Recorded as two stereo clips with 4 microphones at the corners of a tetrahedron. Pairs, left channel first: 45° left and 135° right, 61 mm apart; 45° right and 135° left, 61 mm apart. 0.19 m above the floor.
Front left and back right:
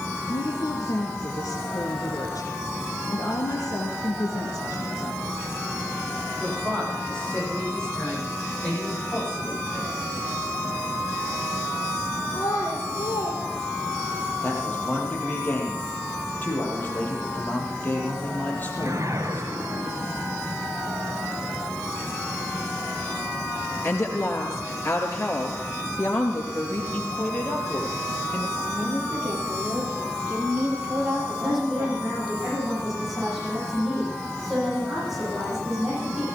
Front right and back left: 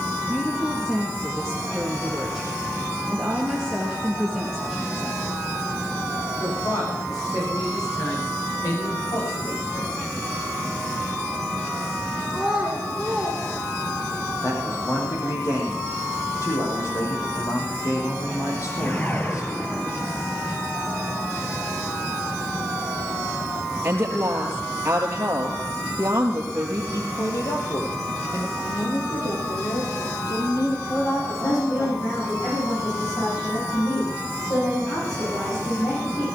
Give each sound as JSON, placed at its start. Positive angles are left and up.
{"t": 0.3, "sound": "a woman speaking", "azimuth_deg": 45, "distance_m": 2.5}
{"t": 6.4, "sound": "a man speaking", "azimuth_deg": -25, "distance_m": 9.0}
{"t": 12.3, "sound": "a child speaking", "azimuth_deg": 55, "distance_m": 4.5}
{"t": 14.4, "sound": "a man speaking", "azimuth_deg": -15, "distance_m": 6.0}
{"t": 18.8, "sound": "a whoosh", "azimuth_deg": -105, "distance_m": 2.0}
{"t": 23.8, "sound": "a woman speaking", "azimuth_deg": 85, "distance_m": 4.0}
{"t": 26.9, "sound": "a man speaking", "azimuth_deg": -15, "distance_m": 4.5}
{"t": 28.6, "sound": "a woman speaking", "azimuth_deg": -70, "distance_m": 5.5}
{"t": 31.4, "sound": "a woman speaking", "azimuth_deg": -45, "distance_m": 10.0}